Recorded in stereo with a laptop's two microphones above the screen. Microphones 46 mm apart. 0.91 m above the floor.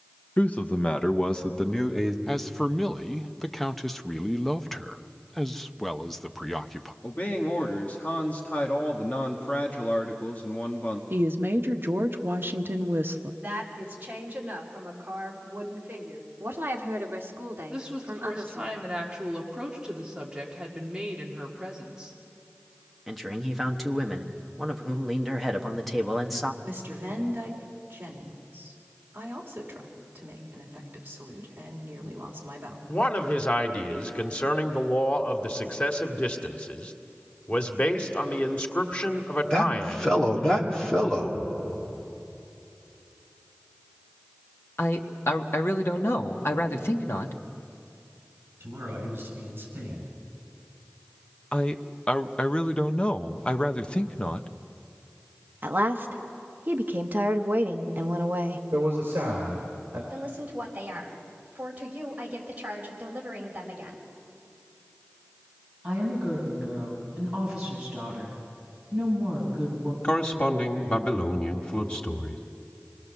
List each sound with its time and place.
0.4 s a man speaking: 35° left (ahead or behind), 1.0 m; by 2.2 s 5° left (ahead or behind), 1.1 m
2.3 s a man speaking: 5° left (ahead or behind), 0.6 m
7.0 s a man speaking: 35° left (ahead or behind), 1.2 m
11.1 s a woman speaking: 55° right (ahead or behind), 1.2 m
13.4 s a woman speaking: 35° right (ahead or behind), 3 m
16.4 s a woman speaking: 55° right (ahead or behind), 1.9 m
17.7 s a woman speaking: 20° right (ahead or behind), 1.8 m
23.1 s a man speaking: centre (ahead or behind), 1.2 m
26.6 s a woman speaking: 40° right (ahead or behind), 3.5 m
32.9 s a man speaking: 35° left (ahead or behind), 1.9 m
39.5 s a man speaking: 15° left (ahead or behind), 2 m
44.8 s a man speaking: 70° left (ahead or behind), 1.5 m
48.6 s a man speaking: 50° right (ahead or behind), 7.5 m
51.5 s a man speaking: 25° left (ahead or behind), 0.7 m
55.6 s a woman speaking: 45° right (ahead or behind), 1.2 m
58.7 s a man speaking: 55° right (ahead or behind), 3 m
60.1 s a woman speaking: 30° right (ahead or behind), 4 m
65.8 s a woman speaking: 20° right (ahead or behind), 5.5 m
70.0 s a man speaking: 35° left (ahead or behind), 2 m